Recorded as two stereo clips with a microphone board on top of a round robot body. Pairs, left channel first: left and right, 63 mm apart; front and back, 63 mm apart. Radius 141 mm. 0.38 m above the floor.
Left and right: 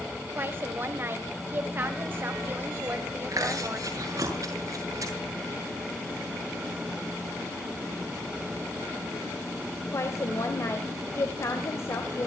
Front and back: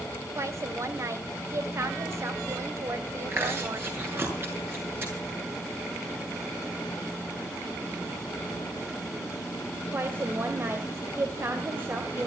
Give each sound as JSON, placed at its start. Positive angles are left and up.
{"t": 0.3, "sound": "a woman speaking", "azimuth_deg": -145, "distance_m": 3.5}
{"t": 3.3, "sound": "chewing", "azimuth_deg": -125, "distance_m": 7.0}
{"t": 9.9, "sound": "a woman speaking", "azimuth_deg": 130, "distance_m": 2.0}